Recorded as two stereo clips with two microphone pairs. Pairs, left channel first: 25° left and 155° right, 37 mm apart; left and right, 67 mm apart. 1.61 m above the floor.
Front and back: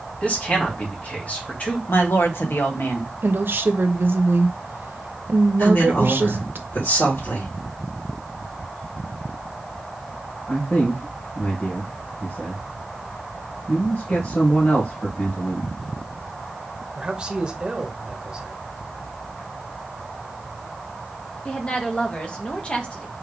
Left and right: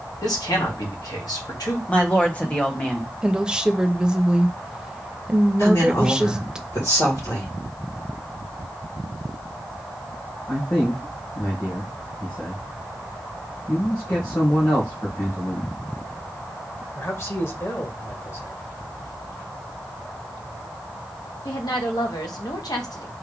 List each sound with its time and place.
0.2 s a man speaking: 70° left, 2.5 m
1.9 s a woman speaking: 20° left, 1.6 m
3.2 s a woman speaking: 165° right, 0.8 m
5.6 s a woman speaking: 45° left, 3.5 m
10.5 s a man speaking: 45° left, 1.8 m
17.0 s a man speaking: 135° left, 1.2 m
21.4 s a woman speaking: 80° left, 1.4 m